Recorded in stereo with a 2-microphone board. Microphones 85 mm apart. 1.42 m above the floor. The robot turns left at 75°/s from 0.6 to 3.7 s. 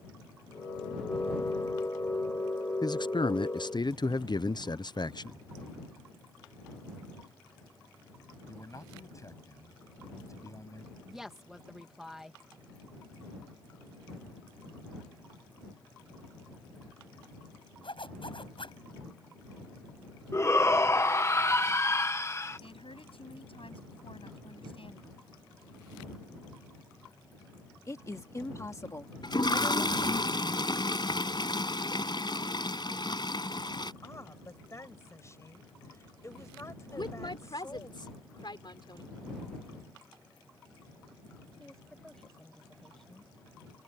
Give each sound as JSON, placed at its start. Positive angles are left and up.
{"t": 2.8, "sound": "a man speaking", "azimuth_deg": 130}
{"t": 8.5, "sound": "a man speaking", "side_deg": 35}
{"t": 11.1, "sound": "a woman speaking", "side_deg": -5}
{"t": 17.8, "sound": "a zipper", "side_deg": 70}
{"t": 20.3, "sound": "a shout", "side_deg": 30}
{"t": 22.6, "sound": "a woman speaking", "side_deg": 85}
{"t": 27.9, "sound": "a woman speaking", "side_deg": 35}
{"t": 29.2, "sound": "a toilet flushing", "side_deg": 55}
{"t": 34.0, "sound": "a woman speaking", "side_deg": 30}
{"t": 36.9, "sound": "a woman speaking", "side_deg": 60}
{"t": 41.6, "sound": "a woman speaking", "side_deg": 5}